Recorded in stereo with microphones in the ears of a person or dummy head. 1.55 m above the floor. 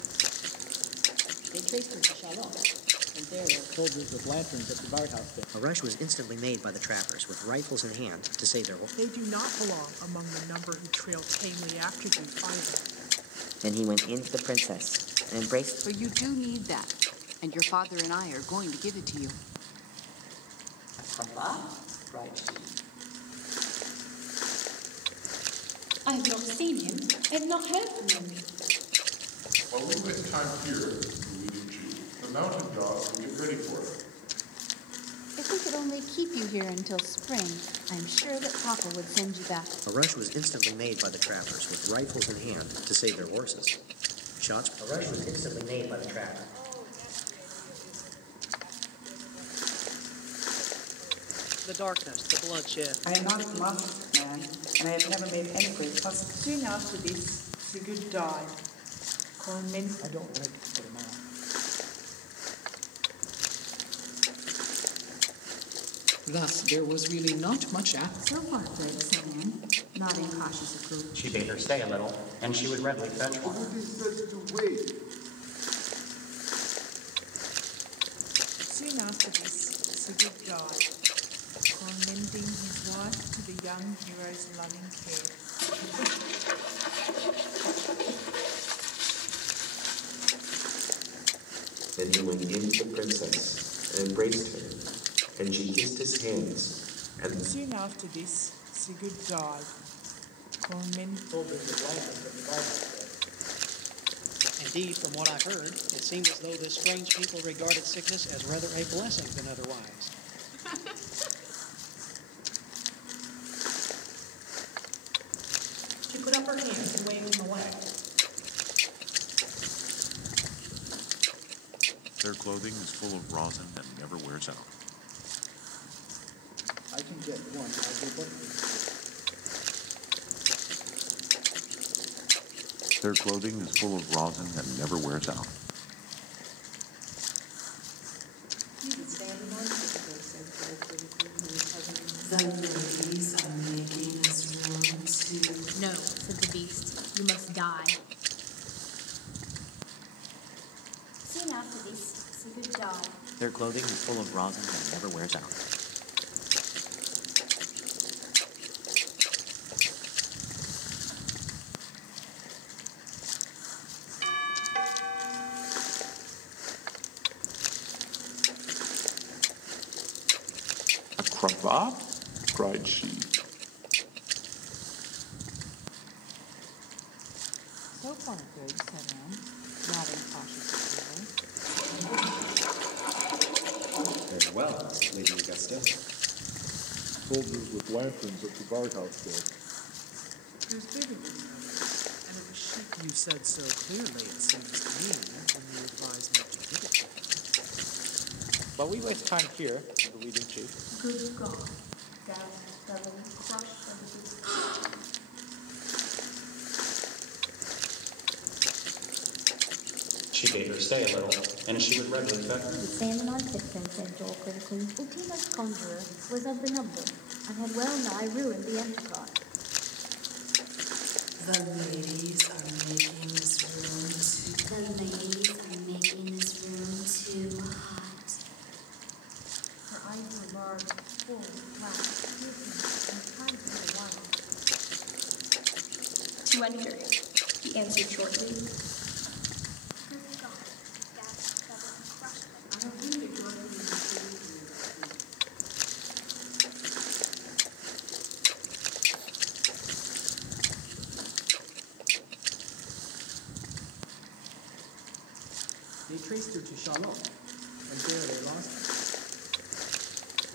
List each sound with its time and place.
1.5 s a man speaking: 35° right (ahead or behind), 2 m
3.7 s a man speaking: 55° left (ahead or behind), 0.9 m
5.5 s a man speaking: 70° right (ahead or behind), 0.7 m
9.0 s a woman speaking: 80° right, 0.8 m
13.6 s a man speaking: 10° right (ahead or behind), 0.9 m
15.8 s a woman speaking: 55° left (ahead or behind), 0.7 m
21.0 s a man speaking: 20° left (ahead or behind), 5 m
26.1 s a woman speaking: 35° right (ahead or behind), 3.5 m
29.7 s a man speaking: 55° right (ahead or behind), 10 m
35.4 s a woman speaking: 20° left (ahead or behind), 1.6 m
39.9 s a man speaking: 65° right (ahead or behind), 1.2 m
44.8 s a man speaking: 10° right (ahead or behind), 7.5 m
46.5 s a woman speaking: 40° right (ahead or behind), 4 m
51.6 s a man speaking: 5° left (ahead or behind), 0.6 m
53.0 s a woman speaking: 35° left (ahead or behind), 3 m
56.3 s a woman speaking: 5° right (ahead or behind), 3.5 m
60.0 s a man speaking: 20° right (ahead or behind), 1.5 m
66.3 s a man speaking: 50° left (ahead or behind), 2 m
68.2 s a woman speaking: 75° right (ahead or behind), 2 m
71.1 s a man speaking: 20° left (ahead or behind), 5.5 m
73.3 s a man speaking: 20° right (ahead or behind), 3.5 m
78.7 s a woman speaking: 50° right (ahead or behind), 1.8 m
85.6 s dishes clattering: 65° left (ahead or behind), 2 m
92.0 s a man speaking: 15° right (ahead or behind), 5 m
97.4 s a woman speaking: 35° right (ahead or behind), 0.9 m
101.3 s a man speaking: 25° left (ahead or behind), 4.5 m
104.6 s a man speaking: 40° right (ahead or behind), 1.3 m
110.5 s laughter: 5° left (ahead or behind), 2 m
116.1 s a woman speaking: 70° right (ahead or behind), 6 m
122.2 s a man speaking: 70° left (ahead or behind), 0.8 m
126.9 s a man speaking: 25° right (ahead or behind), 3 m
133.0 s a man speaking: 5° right (ahead or behind), 0.8 m
138.8 s a woman speaking: 20° right (ahead or behind), 4 m
142.2 s a woman speaking: 85° left, 6 m
145.7 s a woman speaking: 75° left (ahead or behind), 1.3 m
151.2 s a woman speaking: 25° left (ahead or behind), 3.5 m
153.4 s a man speaking: 35° left (ahead or behind), 1.1 m
164.2 s a doorbell: 35° right (ahead or behind), 4 m
171.2 s a man speaking: 10° right (ahead or behind), 1.4 m
177.9 s a woman speaking: 30° left (ahead or behind), 1.4 m
181.7 s dishes clattering: 30° left (ahead or behind), 9 m
184.3 s a man speaking: 45° right (ahead or behind), 3.5 m
187.3 s a man speaking: 20° right (ahead or behind), 1.2 m
190.7 s a woman speaking: 75° right (ahead or behind), 2.0 m
193.0 s a woman speaking: 65° right (ahead or behind), 0.7 m
198.8 s a man speaking: 30° right (ahead or behind), 0.9 m
200.9 s a woman speaking: 80° left, 3.5 m
204.4 s a gasp: 70° right (ahead or behind), 4 m
210.3 s a man speaking: 30° right (ahead or behind), 4.5 m
212.7 s a woman speaking: 10° right (ahead or behind), 2 m
215.0 s a woman speaking: 15° right (ahead or behind), 3 m
221.4 s a woman speaking: 85° right, 5.5 m
224.6 s a woman speaking: 70° right (ahead or behind), 4 m
229.9 s a woman speaking: 75° left (ahead or behind), 3 m
236.5 s a woman speaking: 65° left (ahead or behind), 3 m
240.0 s a woman speaking: 80° left, 3.5 m
242.7 s a woman speaking: 80° left, 4.5 m
249.1 s writing: 25° left (ahead or behind), 0.9 m
256.1 s a man speaking: 70° right (ahead or behind), 1.4 m